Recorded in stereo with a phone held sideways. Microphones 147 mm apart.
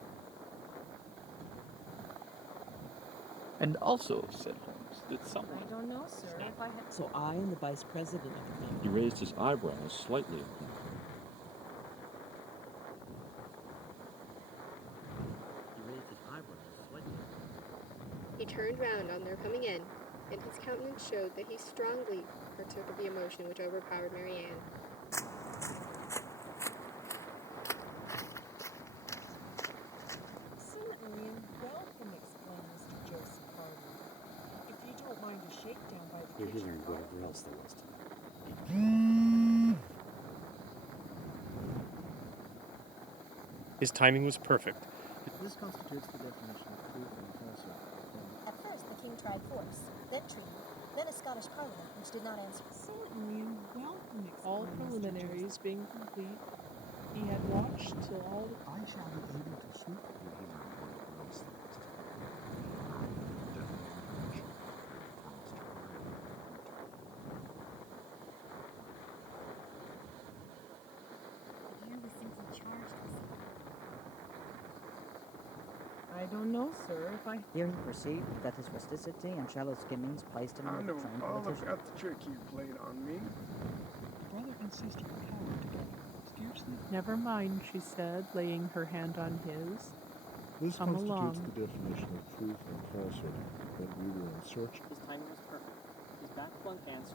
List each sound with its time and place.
3.6 s a man speaking: 20° right (ahead or behind); by 6.5 s 50° right (ahead or behind)
5.5 s a woman speaking: 25° left (ahead or behind)
6.9 s a woman speaking: 45° left (ahead or behind)
8.8 s a man speaking: 40° right (ahead or behind)
15.8 s a man speaking: 15° left (ahead or behind)
18.4 s a woman speaking: 85° left
25.1 s footsteps: 20° left (ahead or behind)
30.6 s a woman speaking: 45° left (ahead or behind)
36.4 s a man speaking: 80° left
38.6 s a phone buzzing: 10° right (ahead or behind)
43.8 s a man speaking: 70° right (ahead or behind)
45.4 s a man speaking: 30° left (ahead or behind)
48.5 s a woman speaking: 30° left (ahead or behind)
52.7 s a woman speaking: 45° right (ahead or behind)
54.4 s a woman speaking: 70° right (ahead or behind)
58.6 s a man speaking: 25° right (ahead or behind)
60.2 s a man speaking: 5° left (ahead or behind)
71.7 s a woman speaking: 65° left (ahead or behind)
76.1 s a woman speaking: 15° left (ahead or behind)
77.5 s a man speaking: 20° left (ahead or behind)
80.6 s a man speaking: 5° right (ahead or behind)
84.2 s a woman speaking: 50° right (ahead or behind)
86.9 s a woman speaking: 15° right (ahead or behind)
90.6 s a man speaking: 55° left (ahead or behind)
94.9 s a man speaking: 35° left (ahead or behind)